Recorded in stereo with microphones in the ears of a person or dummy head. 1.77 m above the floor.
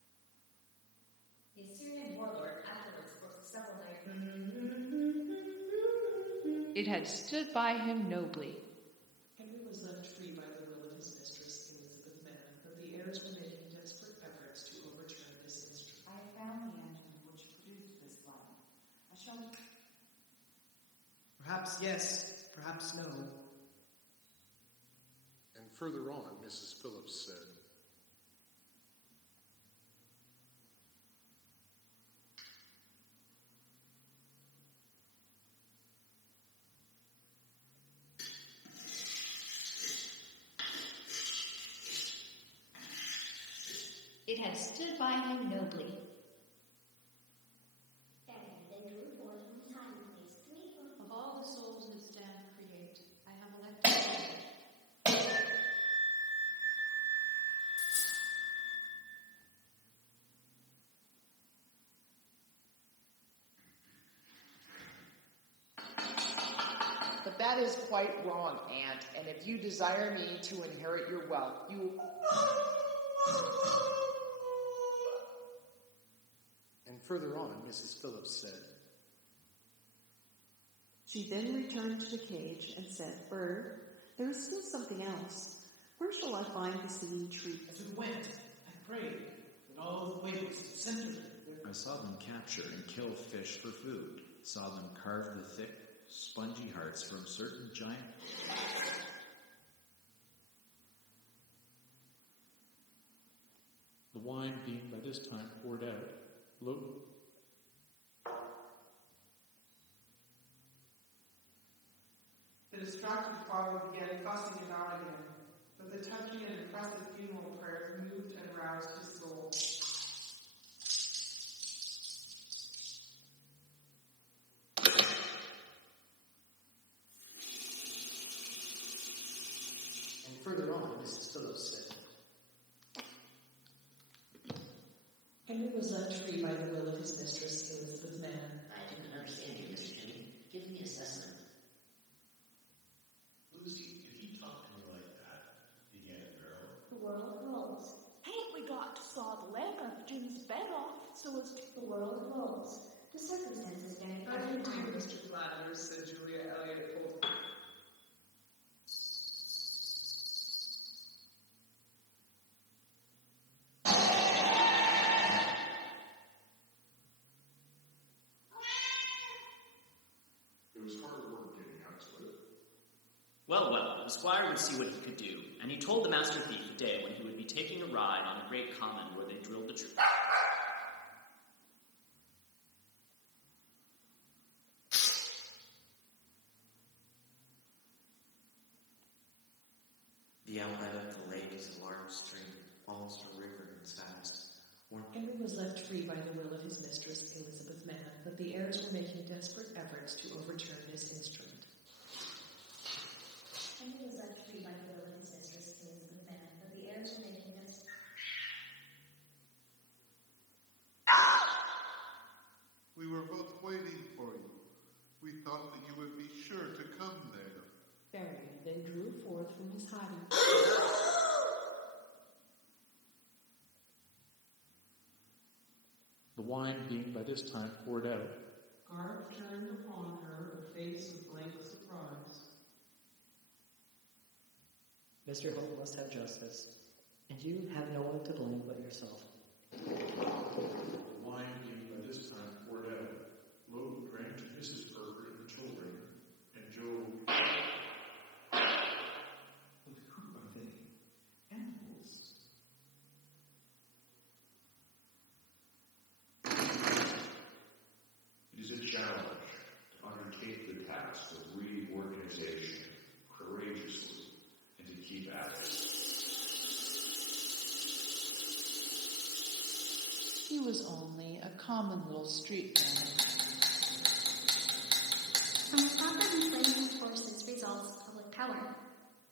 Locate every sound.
1.6 s a woman speaking: 70° left (ahead or behind), 2 m
4.0 s singing: 60° right (ahead or behind), 1.6 m
6.8 s a woman speaking: 5° right (ahead or behind), 0.6 m
9.4 s a woman speaking: 60° right (ahead or behind), 2 m
16.1 s a woman speaking: 35° left (ahead or behind), 1.5 m
19.5 s scissors: 55° right (ahead or behind), 3.5 m
21.4 s a man speaking: 65° left (ahead or behind), 1.0 m
25.6 s a man speaking: centre (ahead or behind), 0.7 m
32.4 s a finger snap: 50° right (ahead or behind), 2.5 m
38.2 s writing: 65° left (ahead or behind), 2.5 m
44.3 s a woman speaking: 45° left (ahead or behind), 1.1 m
48.3 s a woman speaking: 30° right (ahead or behind), 3.5 m
51.0 s a woman speaking: 60° right (ahead or behind), 1.5 m
53.8 s an alarm: 15° right (ahead or behind), 4 m
55.2 s a flute: 5° right (ahead or behind), 1.9 m
57.8 s a dropped coin: 55° left (ahead or behind), 2 m
63.6 s a crack: 50° right (ahead or behind), 3.5 m
65.8 s hammering: 10° left (ahead or behind), 2.0 m
67.2 s a woman speaking: 20° right (ahead or behind), 0.7 m
72.0 s crying: 55° right (ahead or behind), 1.8 m
76.9 s a man speaking: 20° left (ahead or behind), 0.7 m
81.1 s a woman speaking: 15° right (ahead or behind), 0.6 m
87.7 s a man speaking: 30° right (ahead or behind), 2.5 m
91.6 s a man speaking: 70° left (ahead or behind), 0.5 m
98.2 s dishes clattering: 40° left (ahead or behind), 1.9 m
104.1 s a man speaking: 30° left (ahead or behind), 0.6 m
108.2 s a thud: 5° left (ahead or behind), 3 m
112.7 s a woman speaking: 50° right (ahead or behind), 3.5 m
119.5 s chewing: 65° right (ahead or behind), 4 m
124.8 s an alarm: 25° right (ahead or behind), 0.5 m
127.1 s a running tap: 10° left (ahead or behind), 1.4 m
130.2 s a man speaking: 20° left (ahead or behind), 2 m
131.9 s chewing: 5° right (ahead or behind), 0.6 m
135.5 s a woman speaking: 25° right (ahead or behind), 2.5 m
138.7 s a man speaking: 40° right (ahead or behind), 2.5 m
143.5 s a man speaking: 50° right (ahead or behind), 3.5 m
146.9 s a woman speaking: 65° right (ahead or behind), 2 m
148.2 s a woman speaking: 35° right (ahead or behind), 0.7 m
151.8 s a woman speaking: 80° right, 3 m
154.3 s a woman speaking: 60° left (ahead or behind), 1.7 m
157.2 s a piano: 35° left (ahead or behind), 0.8 m
158.9 s a bell: 65° left (ahead or behind), 1.5 m
163.8 s a shout: 40° right (ahead or behind), 4 m
168.5 s a cat meowing: 25° left (ahead or behind), 2 m
170.7 s a man speaking: 20° right (ahead or behind), 3.5 m
173.5 s a man speaking: 75° left (ahead or behind), 0.9 m
180.0 s a dog barking: 60° right (ahead or behind), 3.5 m
184.9 s tearing paper: 65° left (ahead or behind), 0.6 m
190.4 s a man speaking: 55° left (ahead or behind), 1.3 m
195.1 s a woman speaking: 45° right (ahead or behind), 1.1 m
201.9 s footsteps: 35° right (ahead or behind), 3.5 m; by 203.7 s 20° right (ahead or behind), 4 m
203.8 s a woman speaking: 15° right (ahead or behind), 3 m
207.9 s a bird: 50° left (ahead or behind), 1.4 m
211.1 s a scream: 15° left (ahead or behind), 0.6 m
213.0 s a man speaking: 65° right (ahead or behind), 0.7 m
218.1 s a woman speaking: 35° left (ahead or behind), 1.0 m
220.3 s breathing: 60° left (ahead or behind), 0.6 m
226.4 s a man speaking: 25° left (ahead or behind), 0.5 m
228.9 s a woman speaking: 10° right (ahead or behind), 4 m
235.3 s a man speaking: 75° right (ahead or behind), 0.7 m
239.7 s boiling: 50° left (ahead or behind), 0.9 m
241.1 s a man speaking: 75° right (ahead or behind), 3 m
247.3 s a gunshot: 20° right (ahead or behind), 2.5 m
249.8 s a man speaking: 40° left (ahead or behind), 1.6 m
256.4 s a rattle: 55° right (ahead or behind), 0.6 m
258.5 s a man speaking: 40° left (ahead or behind), 2 m
265.3 s a running tap: 10° left (ahead or behind), 2 m
270.5 s a woman speaking: 25° right (ahead or behind), 0.6 m
272.8 s ticking: 25° right (ahead or behind), 0.7 m
275.7 s a woman speaking: 60° right (ahead or behind), 1.2 m